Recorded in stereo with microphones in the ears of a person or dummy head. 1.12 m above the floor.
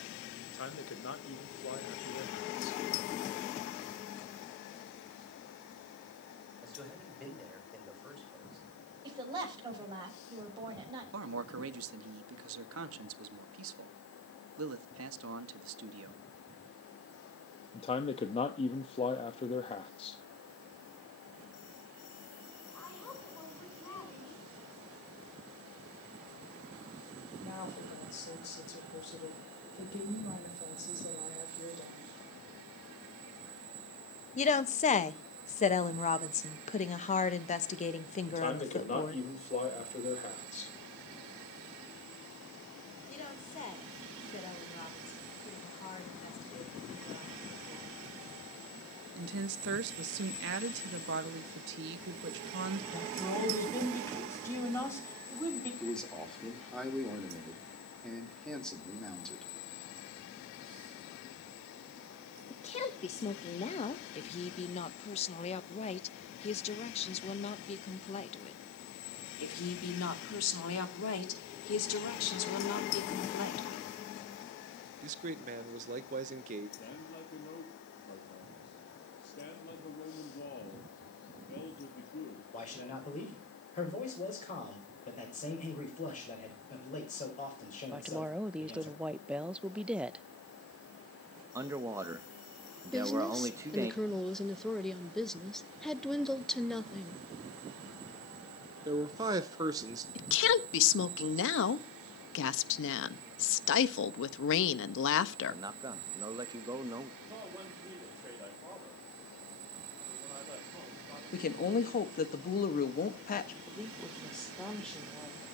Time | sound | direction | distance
0.5 | a man speaking | 60° left (ahead or behind) | 1.4 m
6.6 | a man speaking | 5° right (ahead or behind) | 4 m
9.0 | a woman speaking | 20° right (ahead or behind) | 7 m
11.1 | a man speaking | 80° right | 1.5 m
17.7 | a man speaking | 30° left (ahead or behind) | 1.1 m
22.7 | a woman speaking | 20° left (ahead or behind) | 9 m
27.4 | a woman speaking | 50° left (ahead or behind) | 6 m
34.4 | a woman speaking | 30° left (ahead or behind) | 1.1 m
38.3 | a man speaking | 40° left (ahead or behind) | 6 m
43.1 | a woman speaking | 35° left (ahead or behind) | 3.5 m
49.1 | a woman speaking | 60° right (ahead or behind) | 1.2 m
52.9 | a woman speaking | 15° left (ahead or behind) | 8.5 m
55.8 | a man speaking | centre (ahead or behind) | 3.5 m
62.5 | a woman speaking | 30° left (ahead or behind) | 1.0 m
64.1 | a woman speaking | 35° left (ahead or behind) | 0.9 m
69.4 | a woman speaking | 75° left (ahead or behind) | 3 m
75.0 | a man speaking | 45° right (ahead or behind) | 0.8 m
76.8 | a man speaking | 45° left (ahead or behind) | 2.5 m
82.5 | a man speaking | 35° left (ahead or behind) | 6.5 m
87.9 | a woman speaking | 5° right (ahead or behind) | 0.6 m
91.5 | a man speaking | 15° right (ahead or behind) | 0.7 m
92.9 | a woman speaking | centre (ahead or behind) | 1.0 m
98.8 | a man speaking | 20° right (ahead or behind) | 0.8 m
100.2 | a woman speaking | 75° left (ahead or behind) | 1.2 m
105.5 | a man speaking | 20° right (ahead or behind) | 0.9 m
107.2 | a man speaking | 10° right (ahead or behind) | 7 m
111.3 | a woman speaking | 40° left (ahead or behind) | 1.4 m
113.7 | a woman speaking | 5° left (ahead or behind) | 3 m